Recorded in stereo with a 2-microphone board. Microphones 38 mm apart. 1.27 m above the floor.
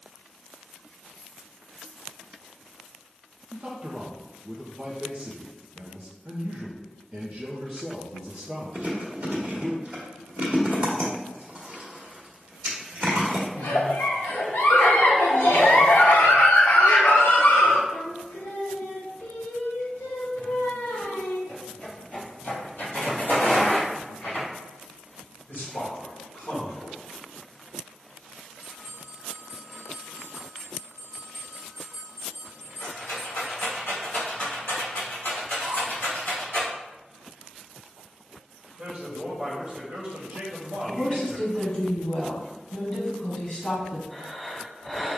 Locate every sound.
1.2 s keys jangling: 55° left (ahead or behind), 1.7 m
3.5 s a man speaking: 45° right (ahead or behind), 0.6 m
8.8 s chewing: 50° right (ahead or behind), 1.3 m
13.6 s a giggle: 80° left, 0.7 m
17.9 s singing: 65° left (ahead or behind), 0.7 m
21.5 s footsteps: 40° left (ahead or behind), 1.6 m; by 24.5 s 65° left (ahead or behind), 3 m
25.5 s a man speaking: 70° left (ahead or behind), 1.8 m
28.6 s a bell: 65° right (ahead or behind), 1.0 m
32.8 s a rattle: 65° left (ahead or behind), 1.7 m
35.6 s a squeak: 35° right (ahead or behind), 0.6 m
38.8 s a man speaking: 45° right (ahead or behind), 1.3 m
40.9 s a woman speaking: 35° left (ahead or behind), 0.8 m
44.1 s breathing: 10° left (ahead or behind), 0.8 m